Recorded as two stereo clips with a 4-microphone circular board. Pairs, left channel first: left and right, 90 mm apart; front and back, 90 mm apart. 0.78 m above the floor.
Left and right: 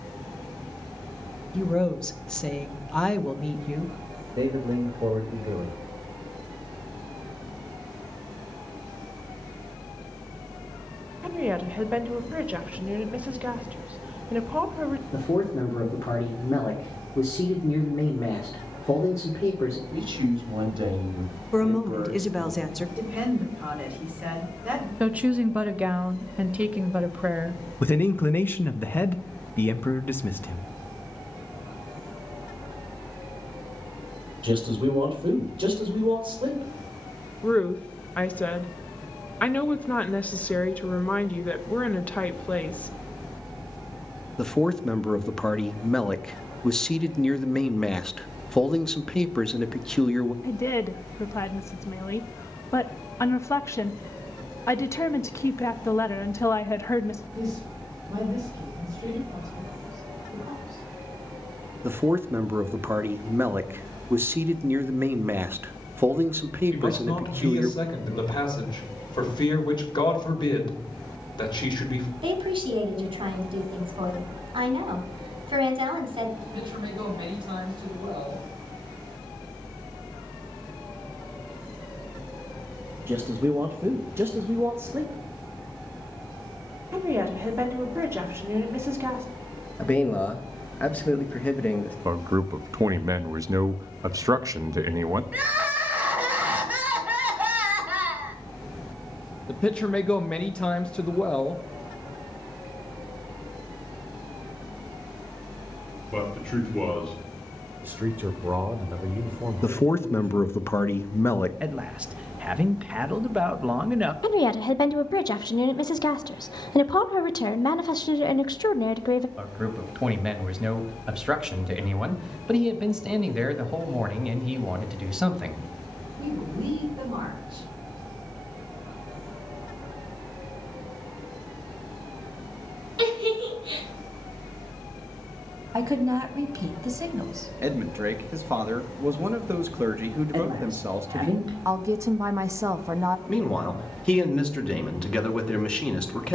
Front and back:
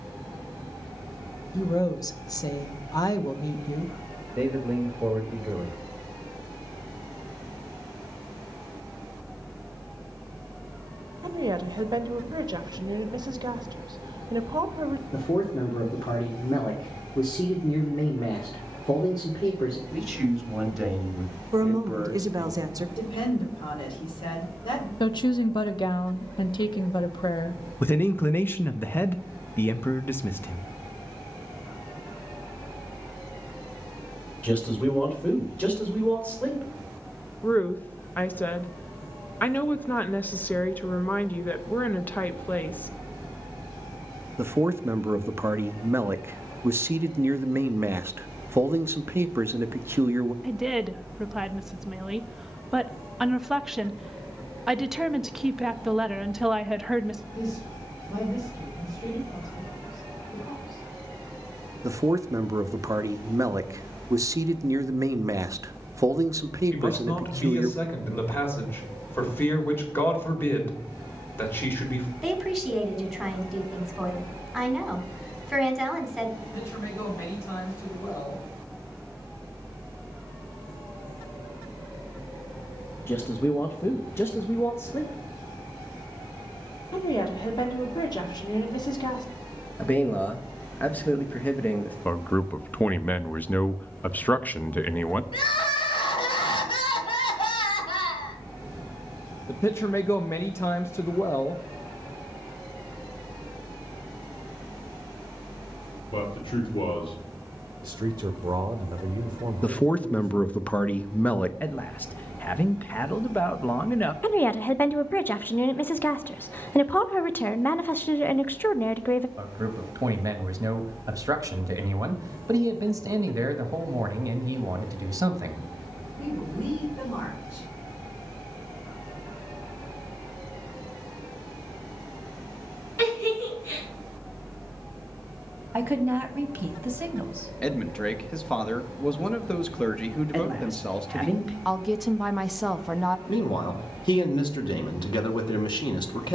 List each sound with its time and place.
1.5 s a woman speaking: 10° left, 0.8 m
4.4 s a man speaking: 110° right, 1.1 m
11.2 s a woman speaking: 160° right, 0.8 m
15.1 s a man speaking: 40° left, 1.6 m
19.9 s a man speaking: 90° right, 1.9 m
21.5 s a woman speaking: straight behind, 0.8 m
23.0 s a woman speaking: 15° right, 2.5 m
25.0 s a woman speaking: 15° right, 0.7 m
27.8 s a man speaking: 45° left, 0.5 m
34.4 s a man speaking: 75° right, 2.5 m
37.4 s a woman speaking: 40° left, 0.6 m
44.4 s a man speaking: 170° left, 0.5 m
50.4 s a woman speaking: 95° left, 0.6 m
57.3 s a woman speaking: 40° right, 3.5 m
61.8 s a man speaking: 145° right, 0.6 m
66.7 s a man speaking: 65° left, 2.5 m
72.2 s a woman speaking: 90° right, 2.5 m
76.4 s a man speaking: 60° right, 6 m
83.1 s a man speaking: 45° right, 0.8 m
86.9 s a woman speaking: 30° right, 2 m
89.8 s a man speaking: 40° left, 1.0 m
92.0 s a man speaking: 65° right, 0.5 m
95.3 s crying: 20° right, 1.6 m
99.5 s a man speaking: 20° left, 0.5 m
106.1 s a man speaking: 10° left, 2.0 m
107.8 s a man speaking: 145° right, 0.8 m
109.6 s a man speaking: 60° left, 0.5 m
111.6 s a man speaking: 35° right, 0.6 m
114.2 s a woman speaking: 65° left, 0.6 m
119.4 s a man speaking: 170° right, 1.1 m
126.2 s a woman speaking: 60° right, 4.5 m
133.0 s a giggle: 60° right, 4.5 m
135.7 s a woman speaking: 120° right, 1.3 m
137.6 s a man speaking: 70° right, 0.8 m
140.3 s a man speaking: 95° right, 1.0 m
141.7 s a woman speaking: 90° right, 0.6 m
143.3 s a man speaking: 10° left, 1.5 m